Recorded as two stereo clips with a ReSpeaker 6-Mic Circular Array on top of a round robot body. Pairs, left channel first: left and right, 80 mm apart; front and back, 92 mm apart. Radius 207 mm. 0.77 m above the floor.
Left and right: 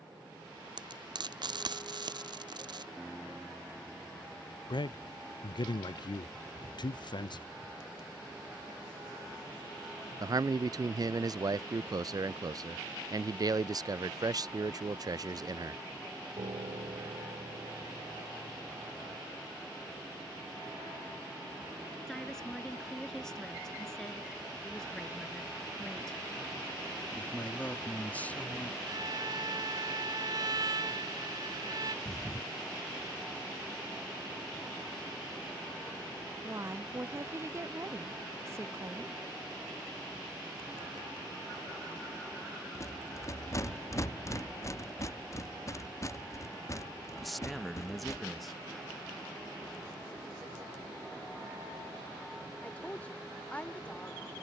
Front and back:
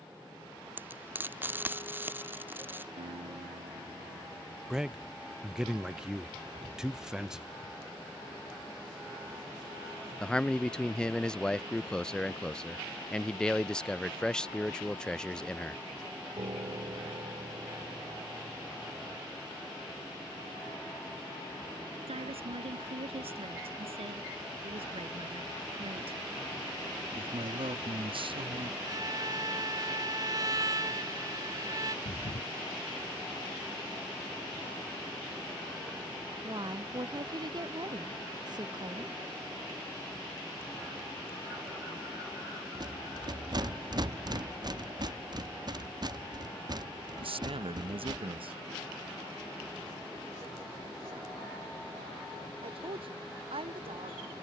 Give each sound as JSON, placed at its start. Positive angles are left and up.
{"t": 0.8, "sound": "frying", "azimuth_deg": -115}
{"t": 3.0, "sound": "a guitar", "azimuth_deg": -170}
{"t": 4.7, "sound": "a man speaking", "azimuth_deg": 95}
{"t": 10.2, "sound": "a man speaking", "azimuth_deg": -80}
{"t": 16.4, "sound": "a piano", "azimuth_deg": -130}
{"t": 22.1, "sound": "a woman speaking", "azimuth_deg": 175}
{"t": 27.2, "sound": "a man speaking", "azimuth_deg": 160}
{"t": 28.9, "sound": "a violin", "azimuth_deg": -130}
{"t": 32.0, "sound": "a thud", "azimuth_deg": 0}
{"t": 36.4, "sound": "a woman speaking", "azimuth_deg": -145}
{"t": 42.8, "sound": "a rattle", "azimuth_deg": 140}
{"t": 47.2, "sound": "a man speaking", "azimuth_deg": 180}
{"t": 52.6, "sound": "a woman speaking", "azimuth_deg": 165}